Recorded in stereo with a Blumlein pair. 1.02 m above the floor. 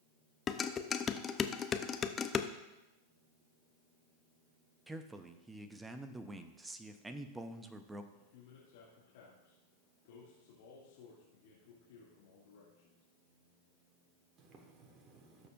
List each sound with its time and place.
0.5 s dishes clattering: 20° left, 0.6 m
4.9 s a man speaking: 10° right, 0.8 m
8.1 s a man speaking: 50° left, 2 m
14.4 s boiling: 30° right, 1.4 m